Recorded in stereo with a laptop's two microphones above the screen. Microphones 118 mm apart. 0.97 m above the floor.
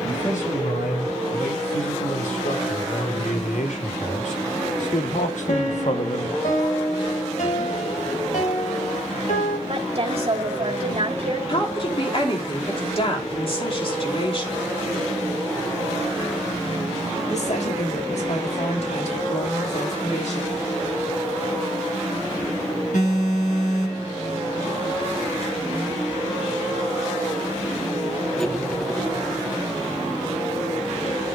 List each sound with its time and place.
0.1 s a man speaking: 85° left, 6.5 m; by 6.4 s 55° left (ahead or behind), 0.9 m
5.5 s a piano: 80° left, 3 m
9.7 s a woman speaking: 50° right (ahead or behind), 1.7 m
11.5 s a woman speaking: 45° left (ahead or behind), 2.5 m
17.3 s a woman speaking: 60° left (ahead or behind), 7 m
22.9 s an alarm: 80° left, 8.5 m
28.4 s cutlery clinking: 5° left (ahead or behind), 1.0 m